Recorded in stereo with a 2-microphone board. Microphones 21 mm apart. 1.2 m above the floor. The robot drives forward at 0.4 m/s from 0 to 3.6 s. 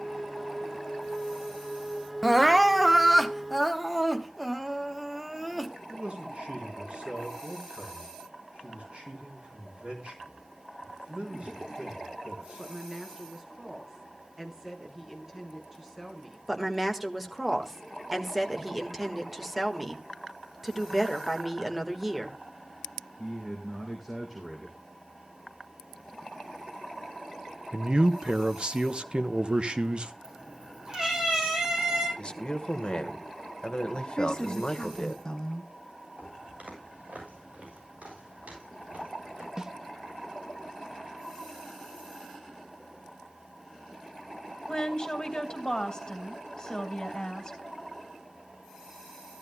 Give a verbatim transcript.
She wasn't cheating herself or Cody. She was cheating convention. Lily's the thing, of course. But my master was cross and said that he intended to sell me. But my master was cross and said that he intended to sell me, to do better by me another year. He had not exaggerated. A new pair of sealskin overshoes. This beautiful man evidently felt as Michael did. When shall we go to Boston? Sylvia asked.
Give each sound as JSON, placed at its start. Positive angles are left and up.
{"t": 2.2, "sound": "crying", "side_deg": -5, "distance_m": 0.6}
{"t": 5.9, "sound": "a man speaking", "side_deg": -55, "distance_m": 3.5}
{"t": 12.6, "sound": "a woman speaking", "side_deg": -20, "distance_m": 8.5}
{"t": 16.5, "sound": "a woman speaking", "side_deg": -5, "distance_m": 1.5}
{"t": 23.2, "sound": "a man speaking", "side_deg": -10, "distance_m": 2.5}
{"t": 27.7, "sound": "a man speaking", "side_deg": -45, "distance_m": 0.8}
{"t": 30.2, "sound": "a cat meowing", "side_deg": -25, "distance_m": 6.0}
{"t": 32.2, "sound": "a man speaking", "side_deg": 40, "distance_m": 1.3}
{"t": 34.2, "sound": "a woman speaking", "side_deg": 35, "distance_m": 3.0}
{"t": 36.2, "sound": "footsteps", "side_deg": -80, "distance_m": 7.5}
{"t": 39.6, "sound": "a snare drum", "side_deg": -30, "distance_m": 0.5}
{"t": 44.7, "sound": "a woman speaking", "side_deg": 30, "distance_m": 3.0}